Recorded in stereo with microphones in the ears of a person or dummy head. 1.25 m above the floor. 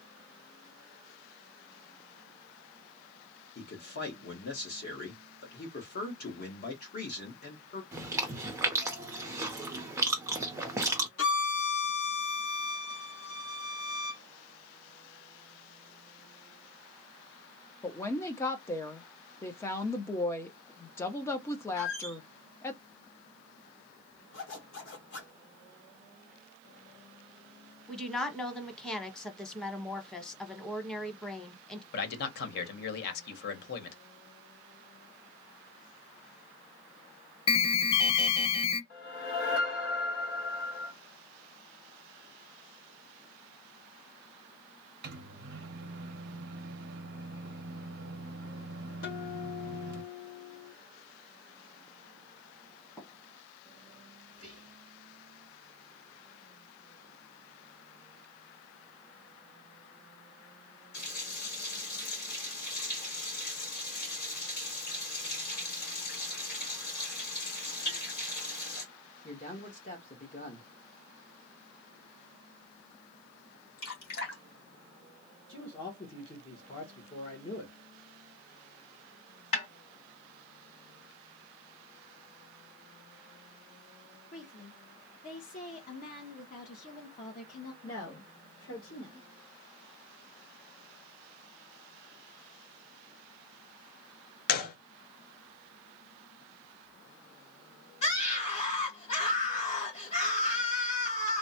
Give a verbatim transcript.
He could fight when necessary, but he preferred to win by treason and perjury. But when they got there, they found the boy doubled up with laughter at We do not know the mechanics of this metamorphosis of an ordinary brain into... But I did not come here to merely ask you for employment. Your downward steps have begun. She was off with you to these parts before I knew it. Briefly, they say a man without a human father cannot... No, Protina.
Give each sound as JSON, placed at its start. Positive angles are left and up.
{"t": 3.5, "sound": "a man speaking", "side_deg": 50, "distance_m": 1.3}
{"t": 7.9, "sound": "chewing", "side_deg": -15, "distance_m": 0.5}
{"t": 11.2, "sound": "a violin", "side_deg": 90, "distance_m": 1.3}
{"t": 17.8, "sound": "a woman speaking", "side_deg": 15, "distance_m": 0.5}
{"t": 21.8, "sound": "a squeak", "side_deg": 55, "distance_m": 2.0}
{"t": 24.3, "sound": "a zipper", "side_deg": 60, "distance_m": 1.4}
{"t": 27.9, "sound": "a woman speaking", "side_deg": 5, "distance_m": 0.9}
{"t": 31.9, "sound": "a man speaking", "side_deg": 60, "distance_m": 0.9}
{"t": 37.5, "sound": "an alarm", "side_deg": 30, "distance_m": 0.9}
{"t": 38.9, "sound": "a whoosh", "side_deg": 60, "distance_m": 1.2}
{"t": 45.0, "sound": "a microwave", "side_deg": -55, "distance_m": 0.7}
{"t": 49.0, "sound": "a guitar", "side_deg": 50, "distance_m": 1.5}
{"t": 53.0, "sound": "tapping", "side_deg": 20, "distance_m": 1.4}
{"t": 54.3, "sound": "whispering", "side_deg": 30, "distance_m": 1.7}
{"t": 60.9, "sound": "a running tap", "side_deg": 50, "distance_m": 2.0}
{"t": 67.8, "sound": "hammering", "side_deg": 55, "distance_m": 1.1}
{"t": 69.2, "sound": "a man speaking", "side_deg": 35, "distance_m": 1.2}
{"t": 73.8, "sound": "dripping", "side_deg": 60, "distance_m": 1.5}
{"t": 75.5, "sound": "a man speaking", "side_deg": 30, "distance_m": 0.9}
{"t": 79.5, "sound": "a snare drum", "side_deg": 45, "distance_m": 2.0}
{"t": 84.3, "sound": "a woman speaking", "side_deg": 35, "distance_m": 0.9}
{"t": 87.8, "sound": "a woman speaking", "side_deg": 75, "distance_m": 1.3}
{"t": 94.5, "sound": "a gunshot", "side_deg": 50, "distance_m": 0.8}
{"t": 98.0, "sound": "a scream", "side_deg": 30, "distance_m": 1.4}